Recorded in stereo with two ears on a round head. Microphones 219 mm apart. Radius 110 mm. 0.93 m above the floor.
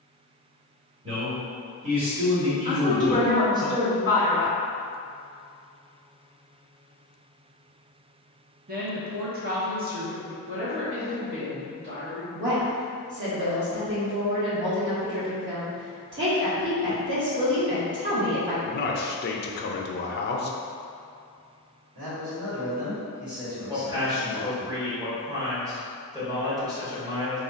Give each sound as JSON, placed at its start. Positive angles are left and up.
{"t": 1.0, "sound": "a man speaking", "side_deg": -45, "distance_m": 1.3}
{"t": 2.6, "sound": "a woman speaking", "side_deg": -20, "distance_m": 1.2}
{"t": 8.7, "sound": "a woman speaking", "side_deg": -40, "distance_m": 0.9}
{"t": 10.5, "sound": "a woman speaking", "side_deg": -50, "distance_m": 1.1}
{"t": 12.3, "sound": "a woman speaking", "side_deg": -50, "distance_m": 1.7}
{"t": 18.6, "sound": "a man speaking", "side_deg": 40, "distance_m": 0.5}
{"t": 21.9, "sound": "a man speaking", "side_deg": -65, "distance_m": 1.9}
{"t": 23.7, "sound": "a man speaking", "side_deg": -15, "distance_m": 1.1}